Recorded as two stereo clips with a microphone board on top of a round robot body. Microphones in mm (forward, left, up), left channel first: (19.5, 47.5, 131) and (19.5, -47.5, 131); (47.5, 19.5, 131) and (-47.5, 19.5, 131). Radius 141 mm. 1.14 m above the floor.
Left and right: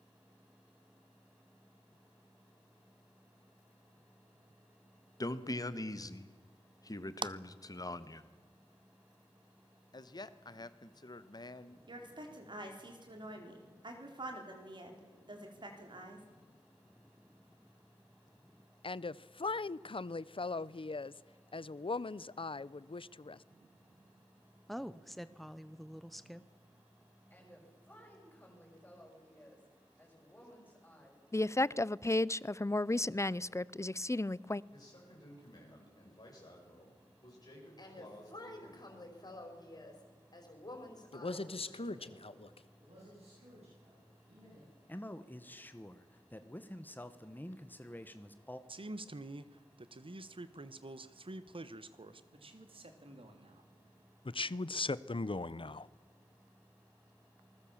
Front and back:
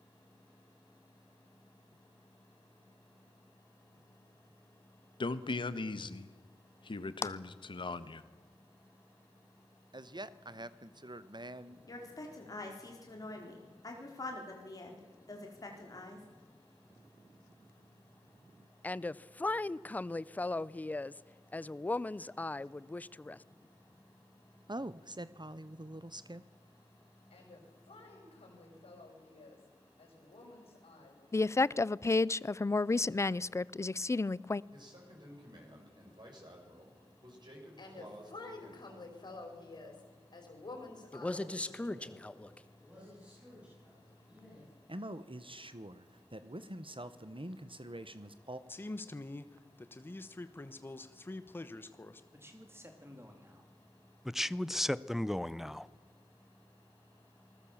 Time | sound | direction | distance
5.2 | a man speaking | 35° left | 1.2 m
7.2 | a clap | 60° right | 0.6 m
9.9 | a man speaking | 135° left | 1.0 m
11.9 | a woman speaking | 55° right | 4 m
18.8 | a woman speaking | 75° left | 0.6 m
24.7 | a woman speaking | 175° left | 0.7 m
27.3 | a woman speaking | 10° left | 6 m
31.3 | a woman speaking | 45° left | 0.6 m
34.7 | a man speaking | 140° left | 7 m
37.8 | a woman speaking | 45° left | 5 m
41.1 | a man speaking | 80° left | 1.4 m
42.8 | a man speaking | 100° right | 8.5 m
44.9 | a man speaking | 160° left | 1.1 m
48.7 | a man speaking | 65° right | 1.2 m
52.3 | a man speaking | 115° right | 2.5 m
54.2 | a man speaking | 95° left | 0.8 m